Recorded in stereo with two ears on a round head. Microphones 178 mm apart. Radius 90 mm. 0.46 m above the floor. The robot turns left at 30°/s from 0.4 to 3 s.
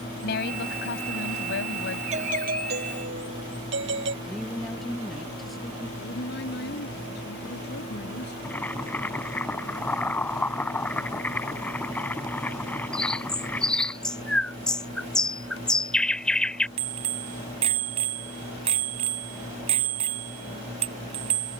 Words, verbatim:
Mary, look across the room to where we were. Leaving out in the night to sleep in golden line mine.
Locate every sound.
0.2 s a woman speaking: 120° left; by 2.0 s 70° left
2.1 s a doorbell: 35° right (ahead or behind); by 4.2 s 60° right (ahead or behind)
4.2 s a woman speaking: centre (ahead or behind)
6.0 s a woman speaking: 55° left (ahead or behind)
8.4 s boiling: 10° left (ahead or behind)
12.9 s a bird: 5° left (ahead or behind)
16.8 s a bicycle bell: 35° right (ahead or behind)